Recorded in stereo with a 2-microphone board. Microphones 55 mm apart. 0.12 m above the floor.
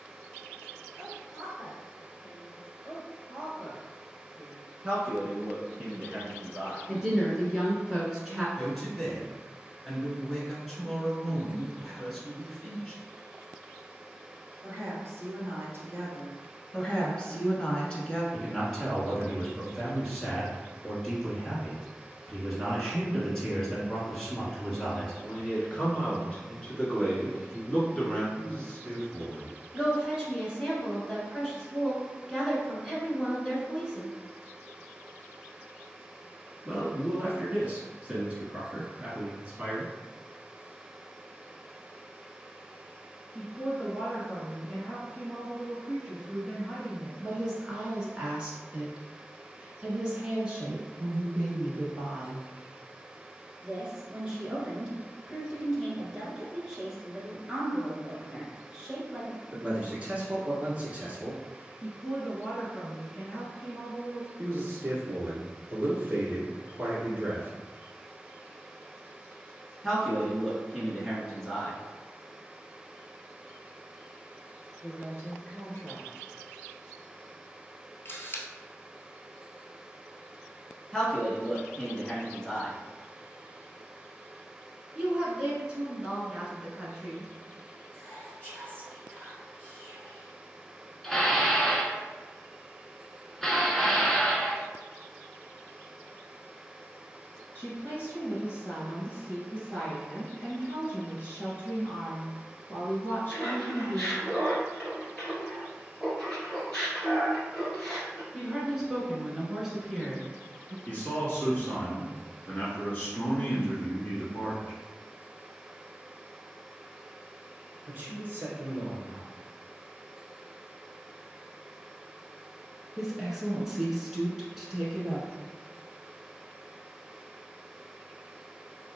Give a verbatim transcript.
Calculating what seemed to catch his eye. At dinner, the young folks chat. Go to bed, and when you wake up tomorrow morning, Paris will be finished. Perhaps you and I together. Perhaps you and I together. He could not tell whether he was profoundly sad or deeply happy, but he was not ashamed of the tears that brought the smut to his eyes. When he had come out into the glade, he looked around fearfully. Go fetch me a sample of that precious wool gathered from every one of their fleeces. Well, we will after this, said Mister Crocker, happily inspired. He poured the water from him, and out came all the little creatures who had been hiding there. But his eyes asked it, and his hand shake when he bade me goodbye. This, when she opened, proved to contain a delicately chased little envelope opener, shaped like a... But whether successful or unsuccessful... He poured the water from him, and out came all the little... He was a stiff woman, a little faded, quietly dressed. Calculating what came into Harrington's eye. The rented contract. Calculating what came into Harrington's eye. You have lived too long out of the country. She placed her little son on the seat beside him and held him with a sheltering arm while we watched him eating. He'd hardly spoken when the horse appeared. He saw Sir Simon, and after a stormy interview, he departed. But she would set him going now. His Excellency stooped to take it up.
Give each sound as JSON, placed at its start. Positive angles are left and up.
{"t": 1.0, "sound": "a woman speaking", "side_deg": -30, "distance_m": 1.6}
{"t": 2.8, "sound": "a woman speaking", "side_deg": 30, "distance_m": 1.6}
{"t": 4.8, "sound": "a man speaking", "side_deg": -20, "distance_m": 1.3}
{"t": 6.9, "sound": "a woman speaking", "side_deg": -10, "distance_m": 1.6}
{"t": 8.6, "sound": "a man speaking", "side_deg": 0, "distance_m": 1.1}
{"t": 14.6, "sound": "a woman speaking", "side_deg": -40, "distance_m": 1.3}
{"t": 16.7, "sound": "a woman speaking", "side_deg": 20, "distance_m": 1.2}
{"t": 18.3, "sound": "a man speaking", "side_deg": 10, "distance_m": 1.9}
{"t": 25.2, "sound": "a man speaking", "side_deg": 20, "distance_m": 1.2}
{"t": 28.4, "sound": "a man speaking", "side_deg": 20, "distance_m": 1.6}
{"t": 29.7, "sound": "a woman speaking", "side_deg": -5, "distance_m": 1.1}
{"t": 36.6, "sound": "a man speaking", "side_deg": -20, "distance_m": 1.5}
{"t": 43.4, "sound": "a woman speaking", "side_deg": 20, "distance_m": 1.3}
{"t": 47.2, "sound": "a woman speaking", "side_deg": -15, "distance_m": 1.2}
{"t": 53.6, "sound": "a woman speaking", "side_deg": -15, "distance_m": 1.6}
{"t": 59.5, "sound": "a man speaking", "side_deg": -25, "distance_m": 1.2}
{"t": 61.8, "sound": "a woman speaking", "side_deg": 15, "distance_m": 1.2}
{"t": 64.4, "sound": "a man speaking", "side_deg": -25, "distance_m": 1.2}
{"t": 69.8, "sound": "a man speaking", "side_deg": 0, "distance_m": 1.4}
{"t": 74.8, "sound": "a woman speaking", "side_deg": 40, "distance_m": 1.5}
{"t": 78.0, "sound": "a camera shutter", "side_deg": 45, "distance_m": 0.7}
{"t": 80.9, "sound": "a man speaking", "side_deg": 15, "distance_m": 1.2}
{"t": 85.0, "sound": "a woman speaking", "side_deg": -15, "distance_m": 1.1}
{"t": 87.9, "sound": "whispering", "side_deg": 25, "distance_m": 1.6}
{"t": 91.0, "sound": "dishes clattering", "side_deg": 5, "distance_m": 0.8}
{"t": 97.5, "sound": "a woman speaking", "side_deg": 35, "distance_m": 1.9}
{"t": 103.3, "sound": "laughter", "side_deg": 10, "distance_m": 1.8}
{"t": 108.3, "sound": "a woman speaking", "side_deg": -5, "distance_m": 1.2}
{"t": 110.9, "sound": "a man speaking", "side_deg": 25, "distance_m": 1.2}
{"t": 117.9, "sound": "a man speaking", "side_deg": -35, "distance_m": 1.4}
{"t": 123.0, "sound": "a woman speaking", "side_deg": -5, "distance_m": 1.1}